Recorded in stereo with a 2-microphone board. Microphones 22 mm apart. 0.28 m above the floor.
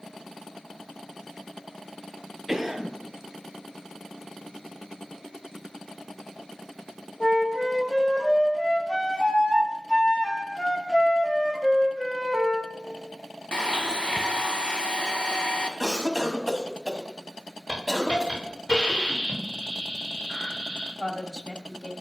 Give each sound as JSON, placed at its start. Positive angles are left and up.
{"t": 2.5, "sound": "a cough", "side_deg": -5, "distance_m": 1.5}
{"t": 7.2, "sound": "a flute", "side_deg": 30, "distance_m": 1.8}
{"t": 13.5, "sound": "a blender", "side_deg": 45, "distance_m": 0.9}
{"t": 15.8, "sound": "a cough", "side_deg": 0, "distance_m": 1.9}
{"t": 17.7, "sound": "a hiss", "side_deg": 85, "distance_m": 5.0}
{"t": 21.0, "sound": "a woman speaking", "side_deg": 30, "distance_m": 1.5}